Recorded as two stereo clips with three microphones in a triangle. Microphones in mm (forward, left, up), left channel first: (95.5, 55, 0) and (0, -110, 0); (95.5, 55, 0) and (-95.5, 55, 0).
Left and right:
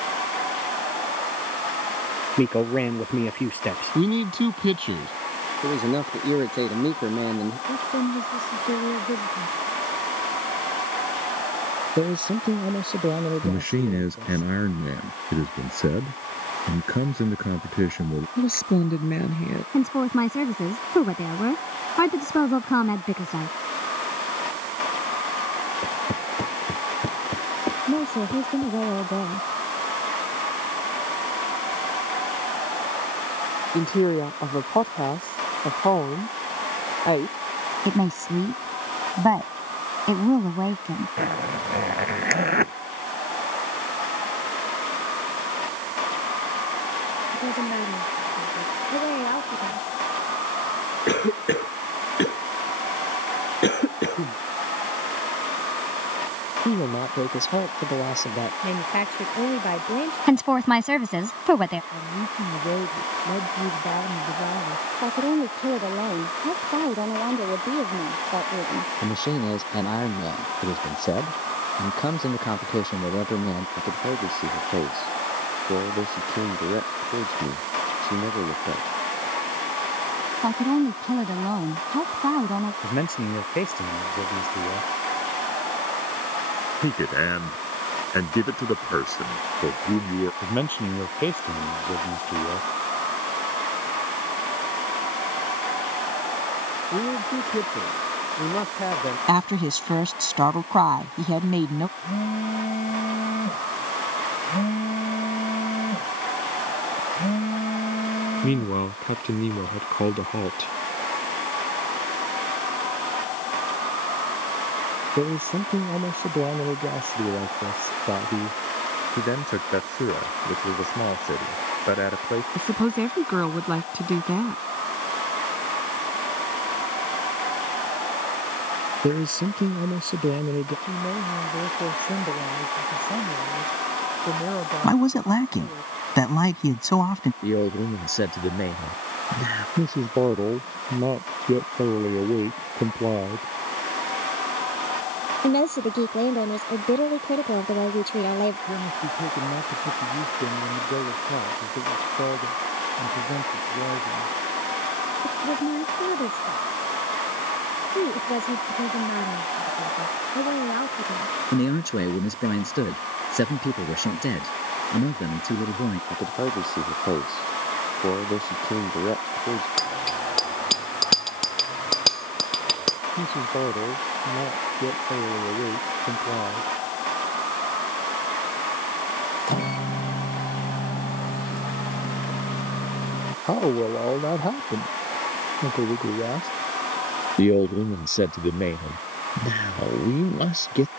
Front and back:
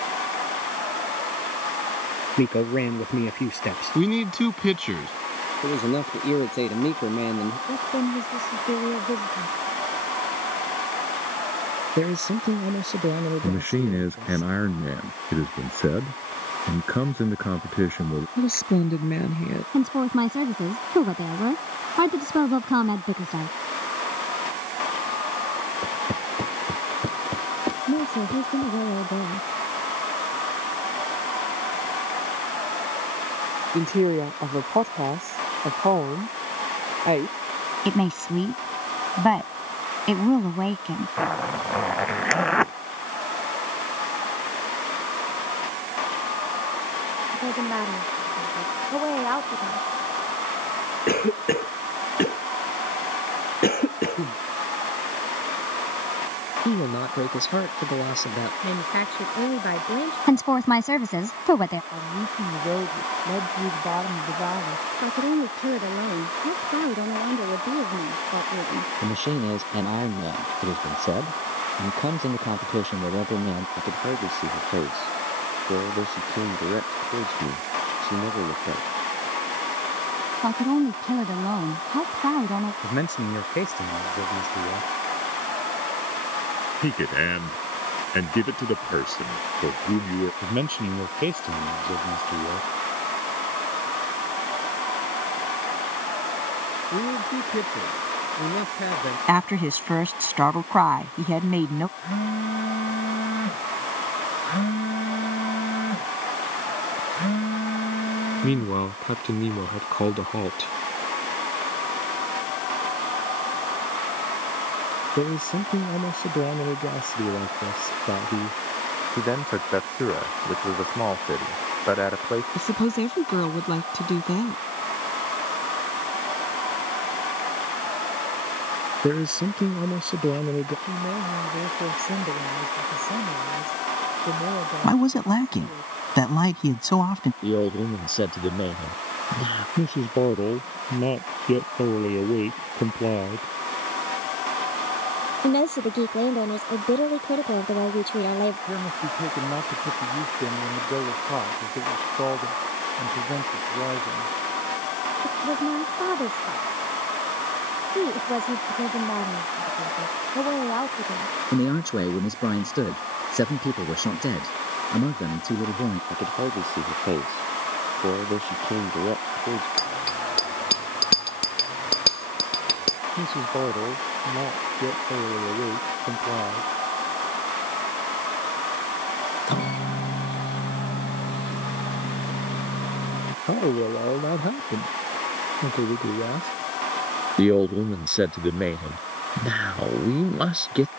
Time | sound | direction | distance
2.4 | a man speaking | 20° right | ?
4.0 | a man speaking | 95° right | ?
5.6 | a man speaking | 55° right | ?
7.7 | a woman speaking | 55° left | ?
12.0 | a man speaking | straight behind | ?
13.4 | a man speaking | 105° right | ?
18.4 | a woman speaking | 30° left | ?
19.7 | a woman speaking | 125° left | ?
25.8 | footsteps | 115° left | ?
27.9 | a woman speaking | 30° right | ?
33.7 | a woman speaking | 125° left | ?
37.9 | a woman speaking | 100° right | ?
41.2 | a zipper | 85° right | ?
47.3 | a woman speaking | 100° left | ?
51.1 | a cough | 40° left | ?
56.6 | a man speaking | 10° left | ?
58.6 | a woman speaking | 15° left | ?
60.3 | a woman speaking | 40° right | ?
61.9 | a woman speaking | 100° left | ?
65.0 | a woman speaking | straight behind | ?
69.0 | a man speaking | 125° left | ?
73.8 | a man speaking | 155° right | ?
80.4 | a woman speaking | 150° right | ?
82.8 | a man speaking | 20° left | ?
86.8 | a man speaking | 10° right | ?
90.4 | a man speaking | 140° left | ?
96.9 | a man speaking | 15° right | ?
99.3 | a woman speaking | 115° right | ?
102.0 | a phone buzzing | 10° left | ?
108.4 | a man speaking | 35° left | ?
115.2 | a man speaking | 40° right | ?
119.2 | a man speaking | 80° left | ?
122.5 | a woman speaking | 40° right | ?
129.0 | a man speaking | 95° right | ?
130.9 | a woman speaking | 140° left | ?
134.8 | a man speaking | 25° left | ?
137.4 | a man speaking | 60° left | ?
139.8 | a man speaking | 50° right | ?
145.4 | a woman speaking | 30° left | ?
148.7 | a man speaking | 85° left | ?
155.2 | a woman speaking | 100° left | ?
158.7 | a woman speaking | 70° left | ?
161.5 | a man speaking | 65° left | ?
166.1 | a man speaking | 130° left | ?
169.8 | a bicycle bell | 30° right | ?
173.2 | a man speaking | 115° left | ?
179.5 | a microwave | 20° left | ?
183.4 | a man speaking | 5° right | ?
187.4 | a man speaking | 95° left | ?